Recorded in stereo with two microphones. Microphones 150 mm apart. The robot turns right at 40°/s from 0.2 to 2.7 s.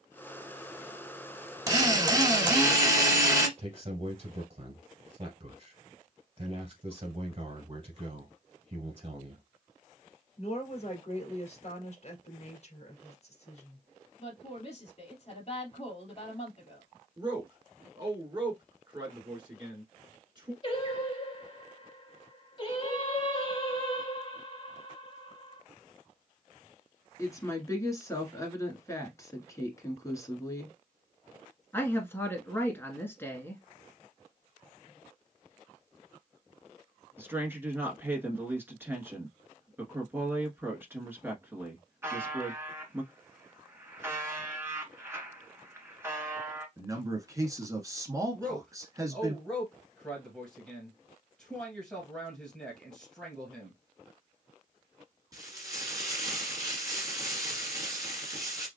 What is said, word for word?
Take subway to Brooklyn, Flatbush. Then ask the subway guard where to go. He will tell you. Nor was I greatly astonished at the nature of his decision. But poor Missus Bates had a bad cold about a month ago. Rope! Oh, rope! Cried the voice again. Tw- It's my biggest self-evident fact, said Kate conclusively. I have thought it right on this day. The stranger did not pay them the least attention, but Cropole approached him respectfully, whispered, M- A number of cases of smallpox has oh, been... Oh, rope! Cried the voice again. Twine yourself round his neck and strangle him.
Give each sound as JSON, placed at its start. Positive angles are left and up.
{"t": 1.7, "sound": "a drill", "side_deg": -20, "distance_m": 1.1}
{"t": 3.6, "sound": "a man speaking", "side_deg": -40, "distance_m": 1.5}
{"t": 10.4, "sound": "a woman speaking", "side_deg": 50, "distance_m": 2.5}
{"t": 14.2, "sound": "a woman speaking", "side_deg": 50, "distance_m": 2.5}
{"t": 17.2, "sound": "a man speaking", "side_deg": -30, "distance_m": 1.4}
{"t": 20.6, "sound": "singing", "side_deg": 30, "distance_m": 2.5}
{"t": 27.2, "sound": "a woman speaking", "side_deg": 20, "distance_m": 1.7}
{"t": 31.7, "sound": "a man speaking", "side_deg": 15, "distance_m": 1.4}
{"t": 37.2, "sound": "a woman speaking", "side_deg": -15, "distance_m": 1.3}
{"t": 42.0, "sound": "a buzzer", "side_deg": -15, "distance_m": 1.4}
{"t": 46.8, "sound": "a man speaking", "side_deg": -25, "distance_m": 1.2}
{"t": 48.4, "sound": "a man speaking", "side_deg": 5, "distance_m": 1.8}
{"t": 55.3, "sound": "frying", "side_deg": -25, "distance_m": 1.4}